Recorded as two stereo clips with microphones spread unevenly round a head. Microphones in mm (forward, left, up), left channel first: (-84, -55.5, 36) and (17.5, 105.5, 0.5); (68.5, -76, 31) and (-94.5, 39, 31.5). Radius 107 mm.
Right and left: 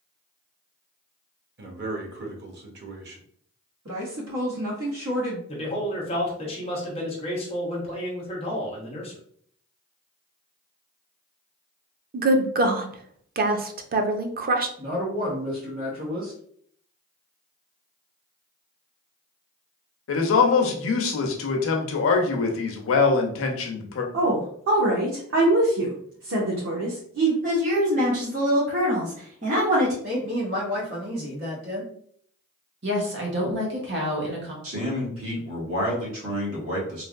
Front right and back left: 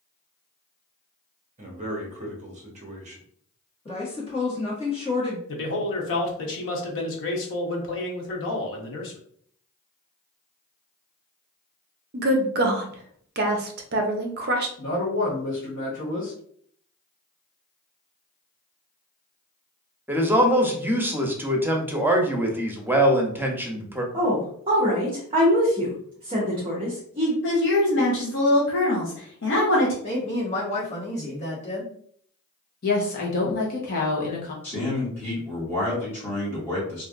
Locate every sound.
1.6 s a man speaking: 85° left, 0.8 m
3.9 s a woman speaking: 30° left, 1.5 m
5.5 s a man speaking: 55° right, 0.9 m
12.1 s a woman speaking: 100° left, 0.6 m
14.8 s a man speaking: 5° left, 1.0 m
20.1 s a man speaking: 135° right, 0.7 m
24.1 s a woman speaking: 80° left, 0.8 m
27.4 s a woman speaking: straight ahead, 0.8 m
30.0 s a woman speaking: 25° left, 1.6 m
32.8 s a woman speaking: 15° left, 0.9 m
34.6 s a man speaking: 45° left, 1.6 m